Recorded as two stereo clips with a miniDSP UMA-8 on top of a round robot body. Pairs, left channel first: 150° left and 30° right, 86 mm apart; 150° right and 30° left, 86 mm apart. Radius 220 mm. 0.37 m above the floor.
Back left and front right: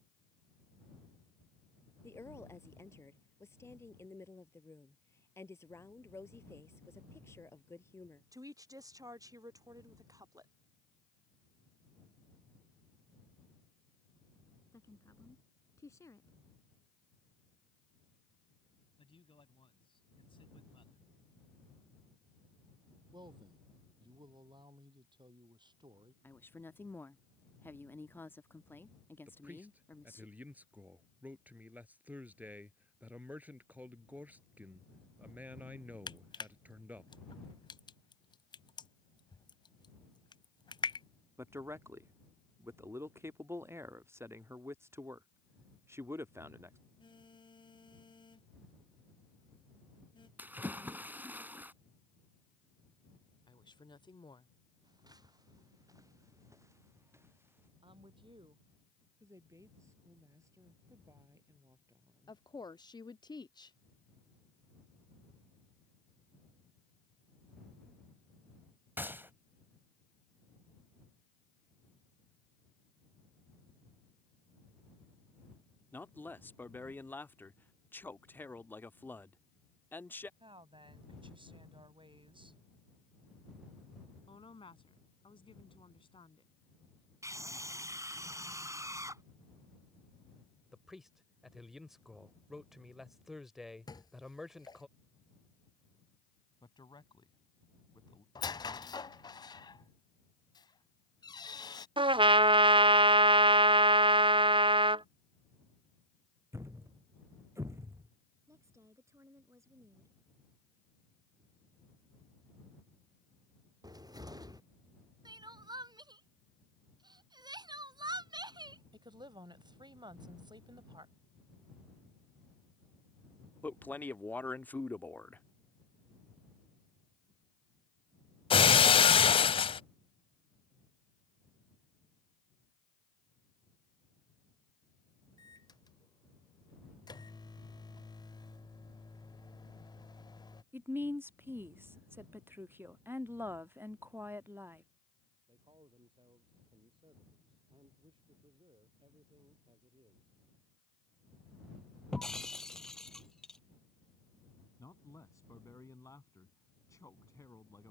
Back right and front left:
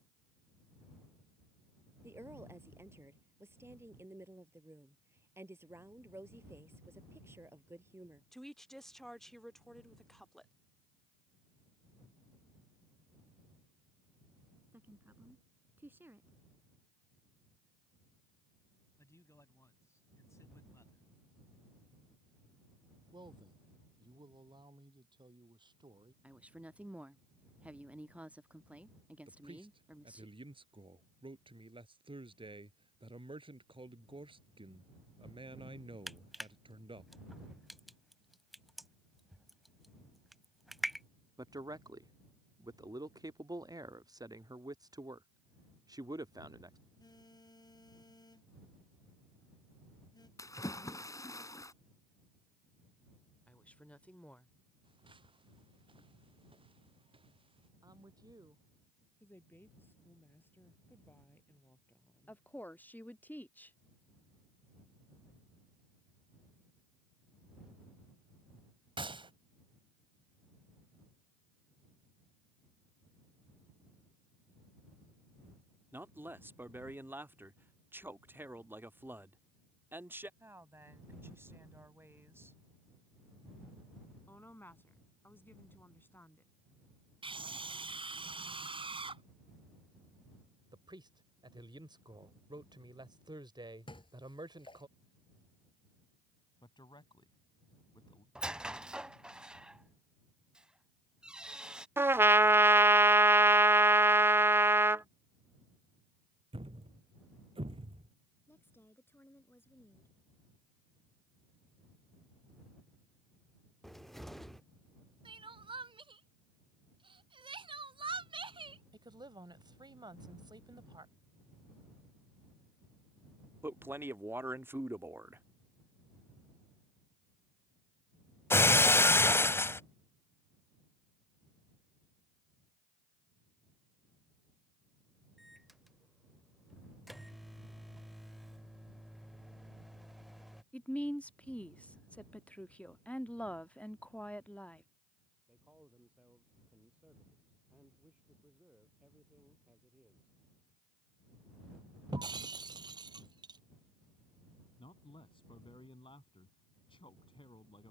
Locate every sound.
2.0 s a woman speaking: 90° left
8.3 s a woman speaking: 65° right
14.7 s a woman speaking: 95° left
19.0 s a man speaking: 155° left
23.1 s a man speaking: straight ahead
26.2 s a woman speaking: 95° left
29.3 s a man speaking: 40° left
36.1 s crushing: 120° left
41.4 s a man speaking: 15° left
47.0 s a phone buzzing: 170° left
50.4 s a splash: 100° right
53.5 s a woman speaking: 135° left
54.8 s footsteps: 10° left; by 57.7 s 35° left
57.8 s a woman speaking: 15° right
59.2 s a woman speaking: 85° right
62.3 s a woman speaking: 145° left
69.0 s a gunshot: 35° left
75.9 s a man speaking: 90° left
80.4 s a woman speaking: 35° right
84.3 s a woman speaking: 145° left
87.2 s a scream: 20° left
90.7 s a man speaking: 55° left
93.9 s dishes clattering: 170° right
96.6 s a man speaking: straight behind
98.3 s a squeak: 110° left
102.0 s a trumpet: 35° right
106.5 s a thud: 25° left
108.5 s a woman speaking: 85° right
113.8 s a cupboard door: 65° right
115.2 s crying: 5° left
118.9 s a woman speaking: 5° right
123.6 s a man speaking: 85° left
128.5 s breaking glass: 145° left
135.4 s a microwave: 115° left
140.7 s a woman speaking: 85° right
145.5 s a man speaking: 50° right
152.1 s breaking glass: 65° left
154.8 s a man speaking: 160° right